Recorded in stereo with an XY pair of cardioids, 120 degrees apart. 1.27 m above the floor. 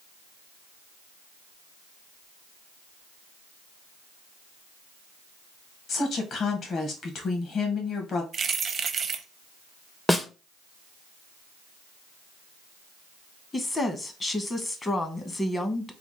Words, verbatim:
Such a contrast between him and your brother. He says she's as strong as a young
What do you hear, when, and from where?
5.9 s a woman speaking: 50° left, 1.4 m
8.3 s keys jangling: 35° right, 0.5 m
10.1 s a snare drum: 10° left, 0.5 m
13.5 s a woman speaking: 20° left, 0.9 m